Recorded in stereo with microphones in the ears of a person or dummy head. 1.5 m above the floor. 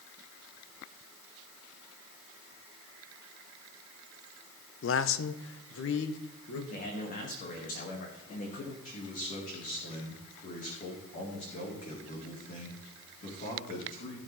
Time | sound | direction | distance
4.8 | a man speaking | 65° left (ahead or behind) | 0.6 m
6.7 | a man speaking | 55° left (ahead or behind) | 2 m
8.8 | a man speaking | 50° left (ahead or behind) | 3.5 m